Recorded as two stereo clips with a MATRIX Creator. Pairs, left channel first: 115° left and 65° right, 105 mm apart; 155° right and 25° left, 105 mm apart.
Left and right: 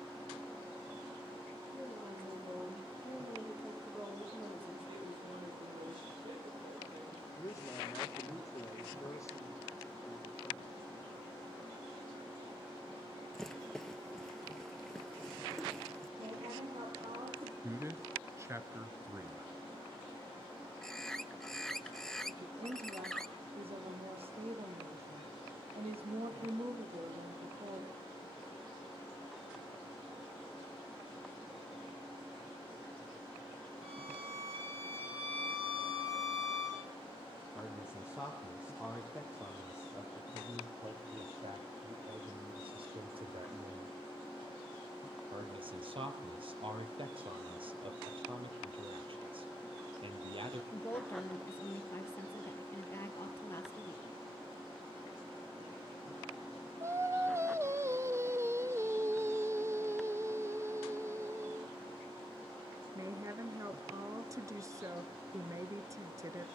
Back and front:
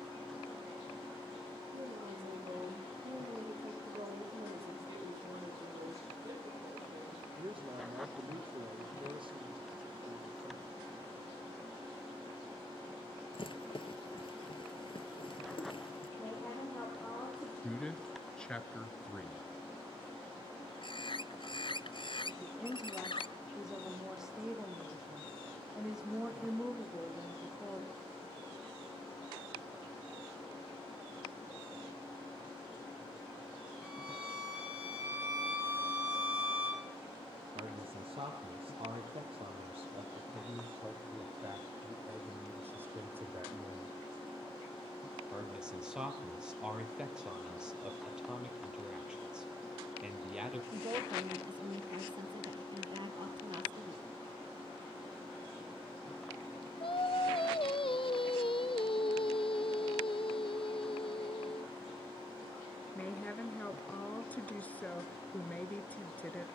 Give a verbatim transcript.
Judith chapter three. The intellect is of a more stable nature and is more immovable than before. Hardness and softness are effect farmers of the technique help to attract the agony suspense of that mood. Hardness and softness are effects on us of atomic interactions, and the other gold is only five cents a day, and that ought to last a week. May heaven help all to do so who may be tempted at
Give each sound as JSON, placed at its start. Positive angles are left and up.
{"t": 1.7, "sound": "a woman speaking", "azimuth_deg": 0, "distance_m": 9.0}
{"t": 4.9, "sound": "a woman speaking", "azimuth_deg": -35, "distance_m": 9.0}
{"t": 7.3, "sound": "a man speaking", "azimuth_deg": 55, "distance_m": 4.0}
{"t": 13.3, "sound": "a rattle", "azimuth_deg": -165, "distance_m": 1.0}
{"t": 16.2, "sound": "a woman speaking", "azimuth_deg": -80, "distance_m": 7.5}
{"t": 17.6, "sound": "a man speaking", "azimuth_deg": -85, "distance_m": 1.4}
{"t": 20.8, "sound": "a bird", "azimuth_deg": -165, "distance_m": 1.2}
{"t": 22.3, "sound": "a woman speaking", "azimuth_deg": -60, "distance_m": 4.5}
{"t": 33.8, "sound": "a violin", "azimuth_deg": -50, "distance_m": 7.0}
{"t": 37.5, "sound": "a man speaking", "azimuth_deg": 10, "distance_m": 3.5}
{"t": 40.3, "sound": "a man speaking", "azimuth_deg": -45, "distance_m": 4.5}
{"t": 45.3, "sound": "a man speaking", "azimuth_deg": -60, "distance_m": 3.5}
{"t": 50.7, "sound": "a woman speaking", "azimuth_deg": 50, "distance_m": 3.0}
{"t": 56.8, "sound": "singing", "azimuth_deg": -130, "distance_m": 0.9}
{"t": 63.0, "sound": "a woman speaking", "azimuth_deg": -95, "distance_m": 1.2}